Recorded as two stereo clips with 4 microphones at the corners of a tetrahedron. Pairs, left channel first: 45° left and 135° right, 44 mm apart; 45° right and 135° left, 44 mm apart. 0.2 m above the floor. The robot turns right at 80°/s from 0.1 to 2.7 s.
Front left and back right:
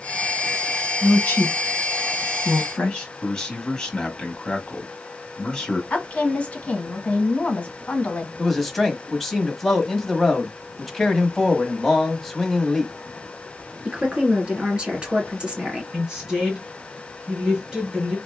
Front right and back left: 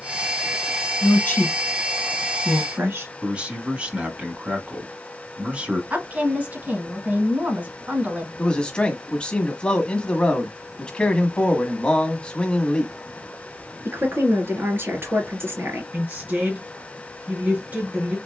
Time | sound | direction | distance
1.0 | a woman speaking | 25° right | 2.0 m
3.2 | a man speaking | 105° left | 1.2 m
5.9 | a woman speaking | 95° left | 1.6 m
8.4 | a man speaking | 35° right | 1.0 m
13.8 | a woman speaking | 155° left | 2.5 m
15.9 | a woman speaking | 155° left | 2 m